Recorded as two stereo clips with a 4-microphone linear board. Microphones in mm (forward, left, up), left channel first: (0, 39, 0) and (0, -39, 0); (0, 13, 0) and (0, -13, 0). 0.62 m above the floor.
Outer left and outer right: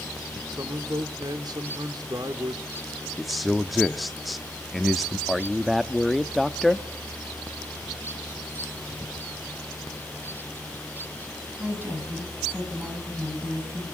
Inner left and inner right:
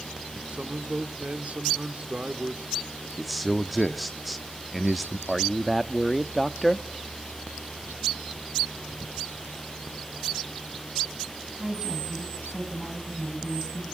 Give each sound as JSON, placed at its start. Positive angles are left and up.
{"t": 0.5, "sound": "a man speaking", "side_deg": -55, "distance_m": 1.7}
{"t": 3.2, "sound": "a man speaking", "side_deg": 0, "distance_m": 0.9}
{"t": 5.3, "sound": "a man speaking", "side_deg": 0, "distance_m": 0.7}
{"t": 11.6, "sound": "a woman speaking", "side_deg": -30, "distance_m": 6.5}